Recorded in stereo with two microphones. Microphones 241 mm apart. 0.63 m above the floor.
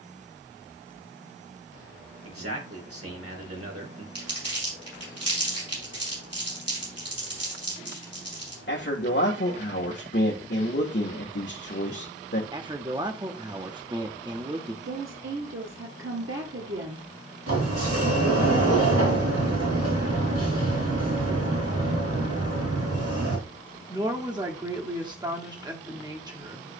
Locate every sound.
2.2 s a man speaking: 70° right (ahead or behind), 2 m
4.2 s crumpling: 85° right, 3.5 m
8.7 s a man speaking: 50° left (ahead or behind), 1.4 m
12.5 s a man speaking: 20° right (ahead or behind), 0.9 m
14.8 s a woman speaking: 55° right (ahead or behind), 1.1 m
17.5 s a sliding door: 85° right, 2.5 m
23.9 s a woman speaking: 15° right (ahead or behind), 1.4 m